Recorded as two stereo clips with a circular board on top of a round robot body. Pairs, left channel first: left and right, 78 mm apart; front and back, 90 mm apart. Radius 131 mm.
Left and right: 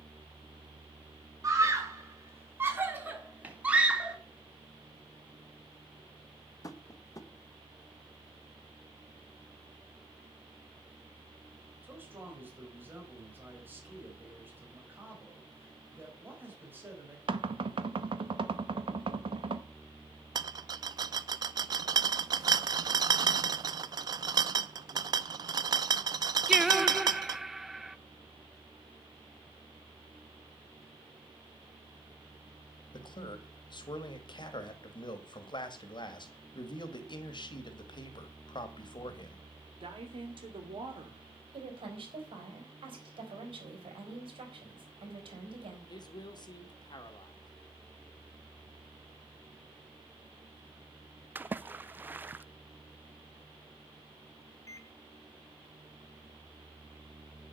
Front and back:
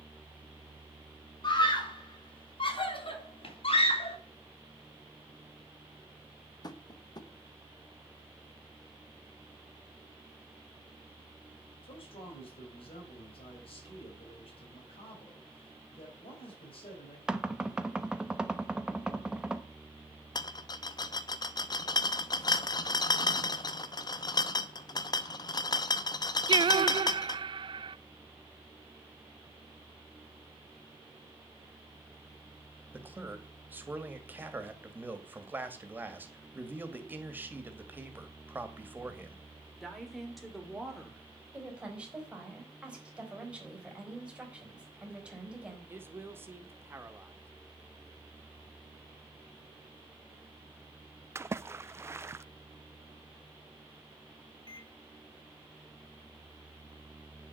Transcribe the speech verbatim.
So strong is the resemblance I have Skia bears to Macabo that one has been said in a The clerk, swirling a cataract of milk from glass to glass, revealed the inner sheet of the paper propped before him. Dive into the water. He replenished the fire, asked deferentially for any instructions, and returned again. His will seemed paralyzed.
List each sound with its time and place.
1.4 s a scream: 40° right, 4 m; by 4.2 s 10° right, 3 m
6.6 s tapping: 45° left, 1.3 m
11.8 s a man speaking: 25° right, 4.5 m
17.3 s knocking: 100° right, 1.0 m
20.4 s a rattle: 50° right, 0.5 m
26.5 s singing: 175° right, 0.5 m
32.9 s a man speaking: 110° left, 2.5 m
39.8 s a woman speaking: 90° right, 3.5 m
41.5 s a woman speaking: 100° right, 4.5 m
45.9 s a man speaking: 115° left, 2 m
51.4 s a splash: 140° right, 0.6 m
54.7 s a microwave: 40° left, 1.4 m